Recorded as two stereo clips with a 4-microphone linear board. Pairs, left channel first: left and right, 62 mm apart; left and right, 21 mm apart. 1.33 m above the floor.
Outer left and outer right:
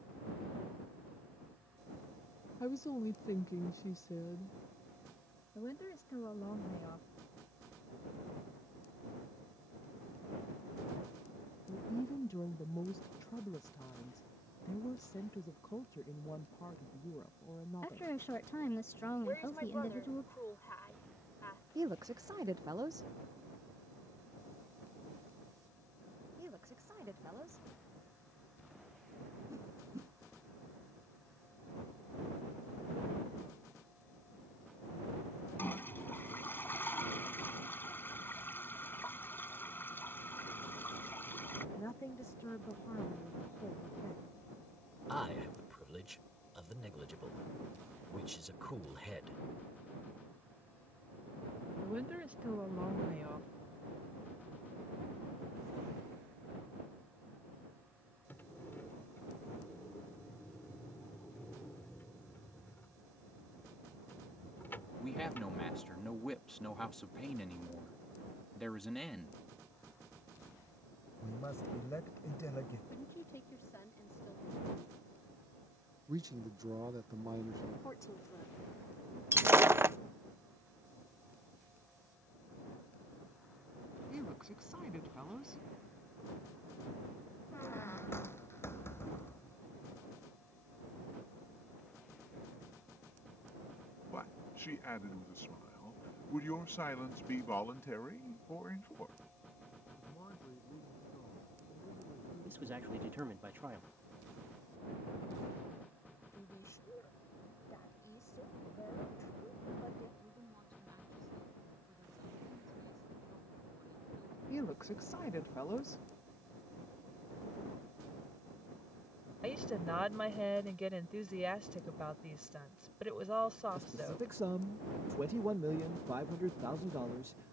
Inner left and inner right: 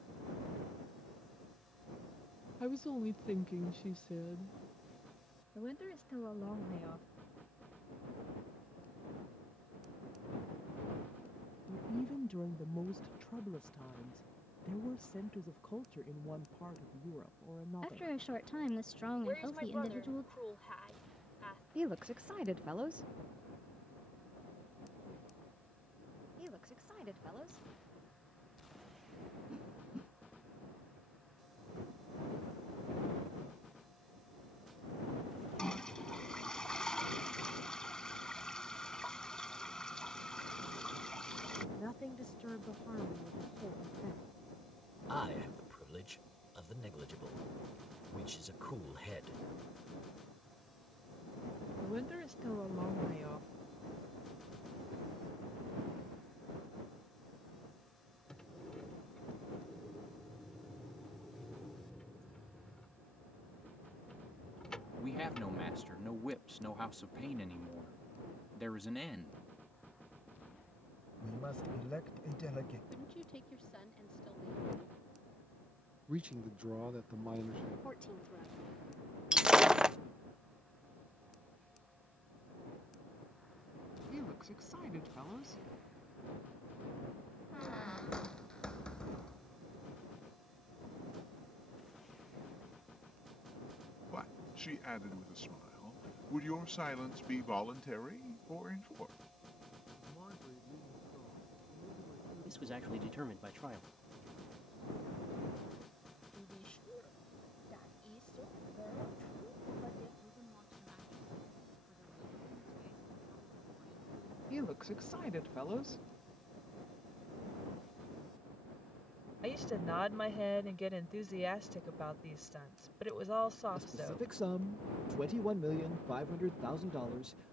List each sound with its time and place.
2.6 s a woman speaking: 60° left (ahead or behind)
5.5 s a woman speaking: 65° left (ahead or behind)
11.7 s a woman speaking: 70° left (ahead or behind)
17.8 s a woman speaking: 45° left (ahead or behind)
19.2 s a woman speaking: 45° left (ahead or behind)
21.8 s a woman speaking: 80° right
26.4 s a woman speaking: 50° right (ahead or behind)
29.5 s a whoosh: 55° right (ahead or behind)
35.6 s a toilet flushing: 35° left (ahead or behind)
41.8 s a woman speaking: 50° left (ahead or behind)
45.1 s a man speaking: 5° right (ahead or behind)
51.8 s a woman speaking: 20° right (ahead or behind)
58.3 s a sliding door: 35° left (ahead or behind)
65.0 s a man speaking: 5° left (ahead or behind)
71.2 s a man speaking: 50° left (ahead or behind)
72.9 s a woman speaking: 50° left (ahead or behind)
76.1 s a man speaking: 85° right
77.8 s a woman speaking: 65° left (ahead or behind)
79.3 s breaking glass: 40° right (ahead or behind)
84.1 s a woman speaking: 10° right (ahead or behind)
87.5 s a squeak: 40° left (ahead or behind)
94.1 s a man speaking: 45° left (ahead or behind)
100.0 s a man speaking: 65° left (ahead or behind)
102.5 s a man speaking: 35° right (ahead or behind)
106.3 s a woman speaking: 55° left (ahead or behind)
110.2 s a woman speaking: 80° right
114.5 s a woman speaking: 50° left (ahead or behind)
119.4 s a woman speaking: 15° right (ahead or behind)
123.8 s a man speaking: 45° right (ahead or behind)